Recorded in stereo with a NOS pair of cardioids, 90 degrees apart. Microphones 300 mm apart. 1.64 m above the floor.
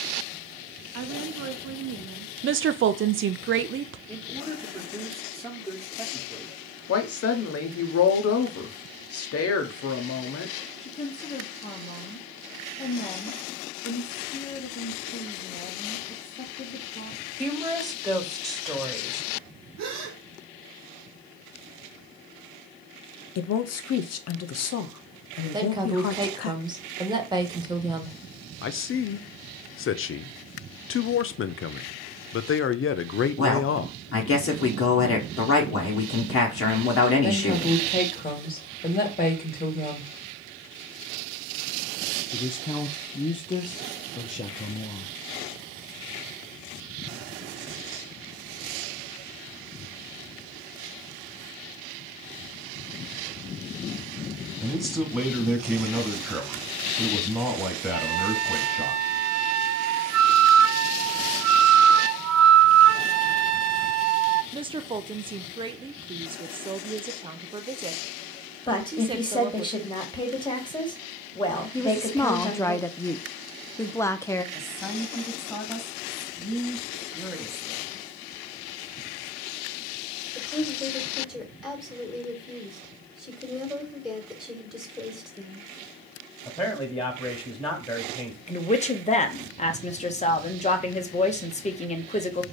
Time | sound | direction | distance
0.9 | a woman speaking | 65° right | 0.8 m
2.4 | a woman speaking | 45° right | 0.6 m
4.1 | a man speaking | 5° left | 1.4 m
6.9 | a woman speaking | 50° left | 1.0 m
10.8 | a woman speaking | 20° left | 1.0 m
17.4 | a woman speaking | straight ahead | 1.6 m
19.8 | a gasp | 65° right | 1.2 m
23.4 | a woman speaking | 55° left | 0.7 m
25.5 | a woman speaking | 15° right | 1.4 m
28.6 | a man speaking | 45° left | 0.6 m
33.4 | a man speaking | 50° left | 1.1 m
37.2 | a woman speaking | 20° left | 1.4 m
42.3 | a man speaking | 20° left | 0.6 m
54.6 | a man speaking | straight ahead | 1.8 m
57.9 | a flute | 60° right | 0.6 m
64.5 | a woman speaking | 15° right | 0.5 m
68.7 | a woman speaking | 15° left | 1.6 m
71.7 | a woman speaking | 10° left | 0.6 m
74.5 | a woman speaking | straight ahead | 1.8 m
80.3 | a woman speaking | straight ahead | 1.6 m
86.5 | a man speaking | 5° left | 1.6 m
88.5 | a woman speaking | 20° left | 1.0 m